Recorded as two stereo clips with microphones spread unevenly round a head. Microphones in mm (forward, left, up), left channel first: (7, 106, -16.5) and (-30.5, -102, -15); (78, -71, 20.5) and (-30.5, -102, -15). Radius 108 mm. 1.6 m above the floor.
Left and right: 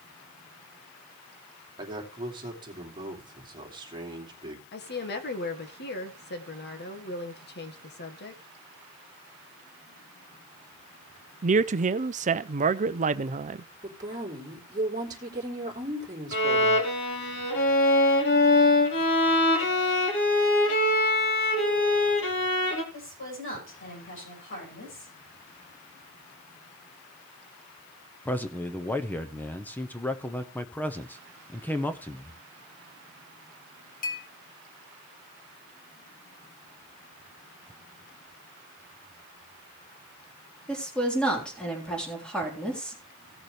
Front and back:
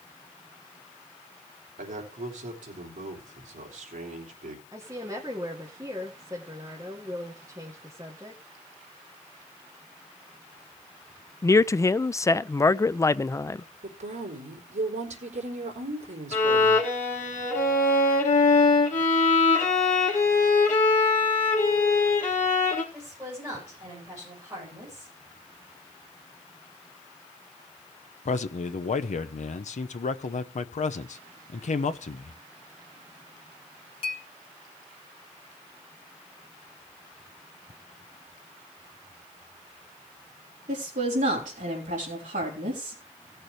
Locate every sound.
1.8 s a man speaking: 170° right, 3 m
4.7 s a woman speaking: 125° left, 1.6 m
11.4 s a man speaking: 45° right, 0.5 m
13.8 s a woman speaking: 170° right, 3.5 m
16.3 s a violin: 45° left, 2.5 m
22.9 s a woman speaking: 110° left, 7 m
28.2 s a man speaking: straight ahead, 0.7 m
34.0 s a clink: 30° left, 1.6 m
40.7 s a woman speaking: 165° left, 3.5 m